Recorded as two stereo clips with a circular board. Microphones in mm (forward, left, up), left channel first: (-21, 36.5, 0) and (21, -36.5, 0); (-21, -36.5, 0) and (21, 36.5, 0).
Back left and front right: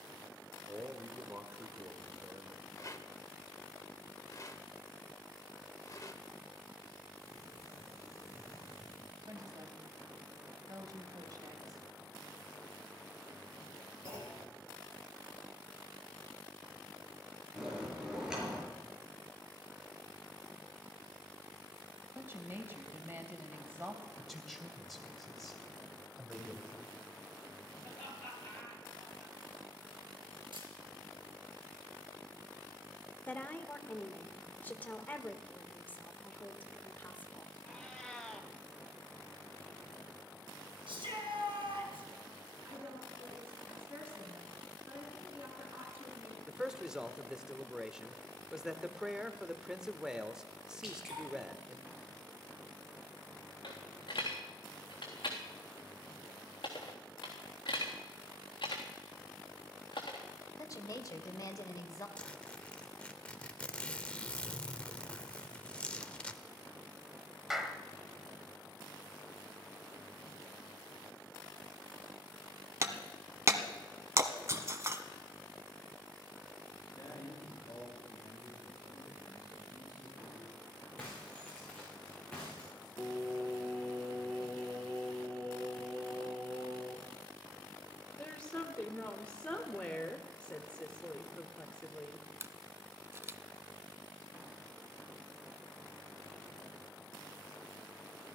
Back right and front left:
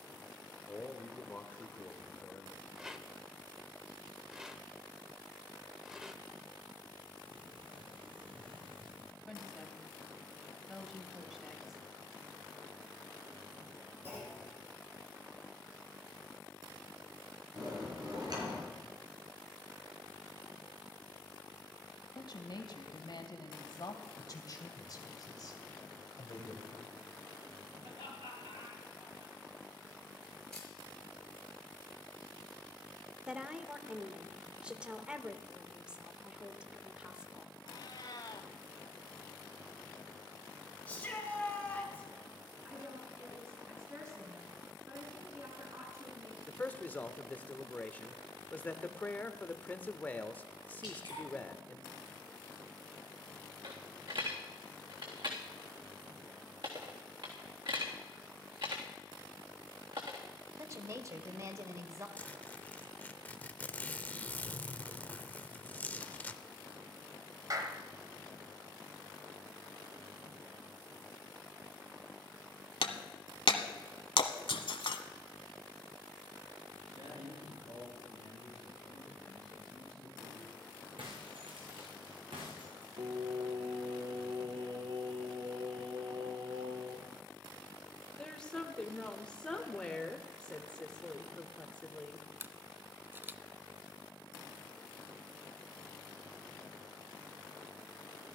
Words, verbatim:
Oh, diese Wachselsturm. twenty seconds. Belgian project. Such a nature demanded an example. Two triplets, please. And then you'll that I or anyone should tell everything of himself I hold to be impossible. Shit! I don't know if it is first thing, but I think the offer ought to remain. The first result of this deliberation was that the prayer for the Prince of Wales ceased to be read. Such a nature demanded an example. Something wrong somewhere, said Cicely perplexedly.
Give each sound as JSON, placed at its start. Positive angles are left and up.
{"t": 0.7, "sound": "a man speaking", "azimuth_deg": -70, "distance_m": 1.2}
{"t": 2.8, "sound": "a rattle", "azimuth_deg": 140, "distance_m": 1.0}
{"t": 7.2, "sound": "a sliding door", "azimuth_deg": 70, "distance_m": 2.5}
{"t": 9.2, "sound": "a woman speaking", "azimuth_deg": -30, "distance_m": 2.0}
{"t": 14.1, "sound": "a clunk", "azimuth_deg": -5, "distance_m": 7.5}
{"t": 17.6, "sound": "a bell", "azimuth_deg": 20, "distance_m": 6.0}
{"t": 22.1, "sound": "a woman speaking", "azimuth_deg": -120, "distance_m": 2.5}
{"t": 24.2, "sound": "a man speaking", "azimuth_deg": -150, "distance_m": 2.5}
{"t": 27.8, "sound": "laughter", "azimuth_deg": 50, "distance_m": 6.0}
{"t": 30.5, "sound": "a camera shutter", "azimuth_deg": -35, "distance_m": 5.5}
{"t": 33.3, "sound": "a woman speaking", "azimuth_deg": 115, "distance_m": 0.9}
{"t": 37.6, "sound": "a cat meowing", "azimuth_deg": -160, "distance_m": 1.6}
{"t": 40.9, "sound": "a shout", "azimuth_deg": -45, "distance_m": 5.0}
{"t": 42.6, "sound": "a woman speaking", "azimuth_deg": 0, "distance_m": 5.5}
{"t": 46.5, "sound": "a man speaking", "azimuth_deg": -130, "distance_m": 0.8}
{"t": 50.8, "sound": "dripping", "azimuth_deg": 25, "distance_m": 8.0}
{"t": 53.6, "sound": "a dropped coin", "azimuth_deg": 90, "distance_m": 3.5}
{"t": 60.6, "sound": "a woman speaking", "azimuth_deg": 95, "distance_m": 1.5}
{"t": 62.2, "sound": "a zipper", "azimuth_deg": -175, "distance_m": 0.8}
{"t": 67.5, "sound": "a clap", "azimuth_deg": 25, "distance_m": 1.6}
{"t": 72.8, "sound": "breaking glass", "azimuth_deg": -115, "distance_m": 1.2}
{"t": 76.9, "sound": "a man speaking", "azimuth_deg": 70, "distance_m": 7.0}
{"t": 81.0, "sound": "breaking glass", "azimuth_deg": 40, "distance_m": 5.0}
{"t": 83.0, "sound": "singing", "azimuth_deg": 50, "distance_m": 2.0}
{"t": 88.2, "sound": "a woman speaking", "azimuth_deg": 170, "distance_m": 0.9}
{"t": 92.4, "sound": "a camera shutter", "azimuth_deg": -5, "distance_m": 0.5}